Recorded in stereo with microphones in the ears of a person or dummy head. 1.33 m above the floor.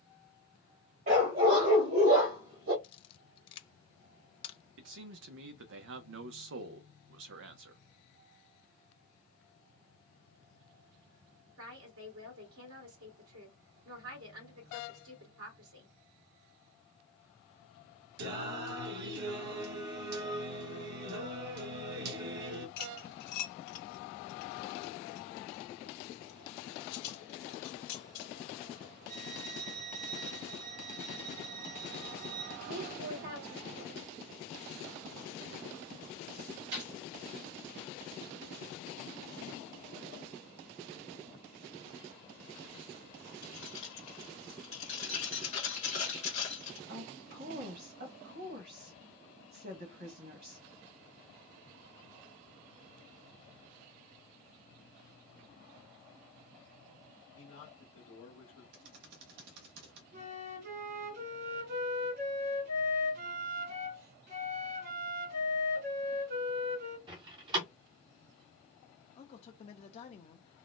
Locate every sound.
1.1 s a dog barking: 50° right (ahead or behind), 1.8 m; by 2.7 s 65° right (ahead or behind), 2.0 m
2.8 s a camera shutter: 30° left (ahead or behind), 0.6 m
4.8 s a man speaking: 65° right (ahead or behind), 0.6 m
11.6 s a woman speaking: 75° right (ahead or behind), 1.7 m
18.2 s singing: 60° right (ahead or behind), 1.2 m
22.8 s cutlery clinking: 65° left (ahead or behind), 1.1 m
29.1 s a violin: 70° right (ahead or behind), 1.4 m
32.7 s a woman speaking: 80° right, 1.9 m
36.7 s a gunshot: 50° right (ahead or behind), 1.1 m
43.4 s keys jangling: 30° left (ahead or behind), 1.1 m
46.9 s a woman speaking: 55° right (ahead or behind), 1.1 m
57.4 s a man speaking: 70° left (ahead or behind), 1.2 m
58.7 s typing on a keyboard: 55° right (ahead or behind), 0.7 m
60.1 s a flute: 55° right (ahead or behind), 2 m
67.1 s a door slam: 25° right (ahead or behind), 0.7 m
69.2 s a man speaking: 30° left (ahead or behind), 0.7 m